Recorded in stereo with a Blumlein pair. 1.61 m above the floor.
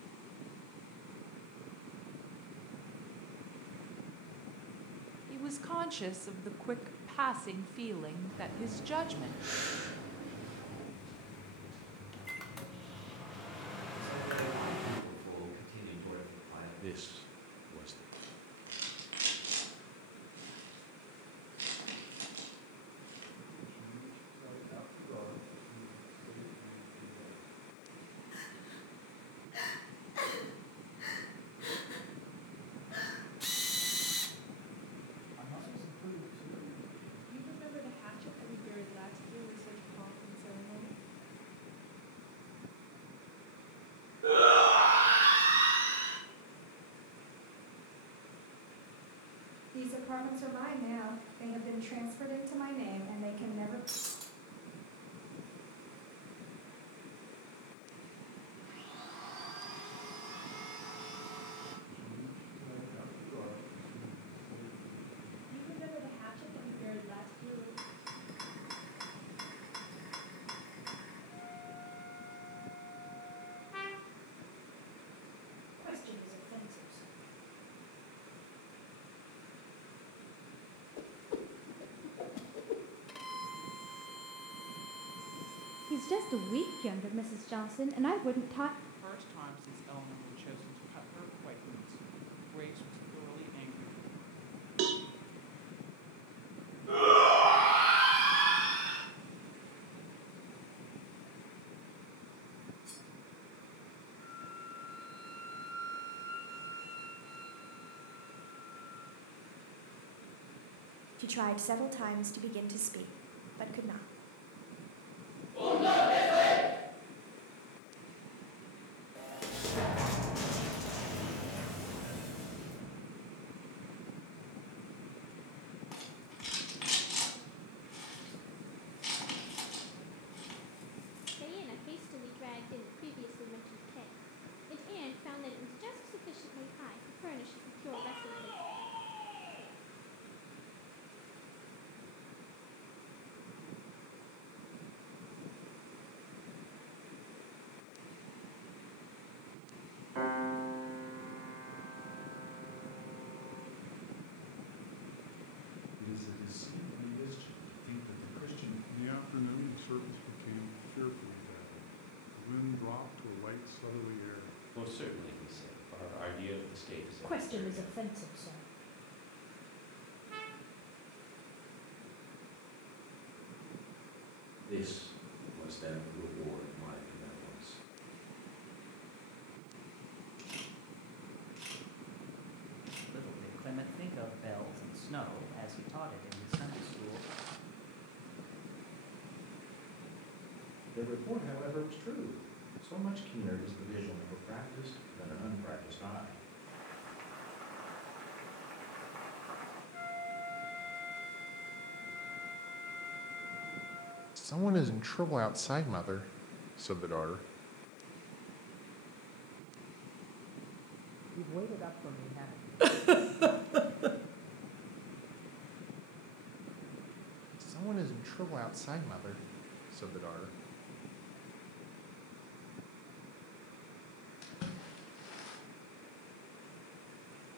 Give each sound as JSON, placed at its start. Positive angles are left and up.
{"t": 5.3, "sound": "a woman speaking", "azimuth_deg": -20, "distance_m": 0.9}
{"t": 8.3, "sound": "breathing", "azimuth_deg": -35, "distance_m": 3.5}
{"t": 10.9, "sound": "a microwave", "azimuth_deg": 10, "distance_m": 1.2}
{"t": 14.0, "sound": "a man speaking", "azimuth_deg": -70, "distance_m": 2.5}
{"t": 16.8, "sound": "a man speaking", "azimuth_deg": -25, "distance_m": 0.9}
{"t": 18.1, "sound": "a rattle", "azimuth_deg": -65, "distance_m": 1.5}
{"t": 23.6, "sound": "a man speaking", "azimuth_deg": -50, "distance_m": 2.5}
{"t": 28.3, "sound": "crying", "azimuth_deg": 50, "distance_m": 2.5}
{"t": 33.4, "sound": "a drill", "azimuth_deg": 0, "distance_m": 1.3}
{"t": 35.4, "sound": "a man speaking", "azimuth_deg": -25, "distance_m": 4.5}
{"t": 37.3, "sound": "a woman speaking", "azimuth_deg": -5, "distance_m": 2.0}
{"t": 44.2, "sound": "a shout", "azimuth_deg": -70, "distance_m": 1.6}
{"t": 49.7, "sound": "a woman speaking", "azimuth_deg": -40, "distance_m": 3.0}
{"t": 53.9, "sound": "breaking glass", "azimuth_deg": -15, "distance_m": 4.5}
{"t": 58.6, "sound": "a blender", "azimuth_deg": -35, "distance_m": 3.0}
{"t": 61.9, "sound": "a man speaking", "azimuth_deg": -25, "distance_m": 2.5}
{"t": 65.5, "sound": "a woman speaking", "azimuth_deg": -25, "distance_m": 2.0}
{"t": 67.8, "sound": "a rattle", "azimuth_deg": -5, "distance_m": 1.7}
{"t": 71.3, "sound": "a flute", "azimuth_deg": 25, "distance_m": 4.0}
{"t": 73.7, "sound": "a trumpet", "azimuth_deg": 15, "distance_m": 0.9}
{"t": 75.6, "sound": "a woman speaking", "azimuth_deg": -50, "distance_m": 2.5}
{"t": 81.0, "sound": "a whoosh", "azimuth_deg": 45, "distance_m": 1.0}
{"t": 83.1, "sound": "a violin", "azimuth_deg": 10, "distance_m": 0.7}
{"t": 85.9, "sound": "a woman speaking", "azimuth_deg": -15, "distance_m": 0.6}
{"t": 88.8, "sound": "a woman speaking", "azimuth_deg": -40, "distance_m": 1.2}
{"t": 94.8, "sound": "a cowbell", "azimuth_deg": -40, "distance_m": 1.1}
{"t": 96.9, "sound": "a shout", "azimuth_deg": -40, "distance_m": 5.0}
{"t": 102.8, "sound": "cutlery clinking", "azimuth_deg": 10, "distance_m": 2.5}
{"t": 104.2, "sound": "a flute", "azimuth_deg": -25, "distance_m": 3.0}
{"t": 111.2, "sound": "a woman speaking", "azimuth_deg": -60, "distance_m": 0.9}
{"t": 115.5, "sound": "a shout", "azimuth_deg": 20, "distance_m": 4.0}
{"t": 119.2, "sound": "an explosion", "azimuth_deg": 15, "distance_m": 2.5}
{"t": 125.9, "sound": "a rattle", "azimuth_deg": 15, "distance_m": 5.0}
{"t": 131.4, "sound": "a woman speaking", "azimuth_deg": 30, "distance_m": 0.7}
{"t": 137.9, "sound": "a man speaking", "azimuth_deg": 10, "distance_m": 1.6}
{"t": 150.2, "sound": "a piano", "azimuth_deg": -40, "distance_m": 4.5}
{"t": 156.0, "sound": "a man speaking", "azimuth_deg": 60, "distance_m": 1.6}
{"t": 158.9, "sound": "a man speaking", "azimuth_deg": 65, "distance_m": 0.5}
{"t": 164.8, "sound": "a man speaking", "azimuth_deg": 15, "distance_m": 2.5}
{"t": 167.1, "sound": "a woman speaking", "azimuth_deg": 15, "distance_m": 1.1}
{"t": 170.3, "sound": "a trumpet", "azimuth_deg": -35, "distance_m": 0.8}
{"t": 174.7, "sound": "a man speaking", "azimuth_deg": -15, "distance_m": 3.5}
{"t": 180.4, "sound": "a camera shutter", "azimuth_deg": -15, "distance_m": 4.0}
{"t": 183.1, "sound": "a man speaking", "azimuth_deg": -35, "distance_m": 1.3}
{"t": 186.3, "sound": "a splash", "azimuth_deg": -35, "distance_m": 0.5}
{"t": 190.9, "sound": "a man speaking", "azimuth_deg": 0, "distance_m": 3.5}
{"t": 196.7, "sound": "boiling", "azimuth_deg": -20, "distance_m": 3.5}
{"t": 199.9, "sound": "a flute", "azimuth_deg": 45, "distance_m": 2.5}
{"t": 204.4, "sound": "a man speaking", "azimuth_deg": 0, "distance_m": 0.6}
{"t": 211.3, "sound": "a man speaking", "azimuth_deg": -35, "distance_m": 0.7}
{"t": 212.8, "sound": "a giggle", "azimuth_deg": -30, "distance_m": 0.8}
{"t": 217.6, "sound": "a man speaking", "azimuth_deg": -30, "distance_m": 0.9}
{"t": 224.4, "sound": "a splash", "azimuth_deg": 35, "distance_m": 1.7}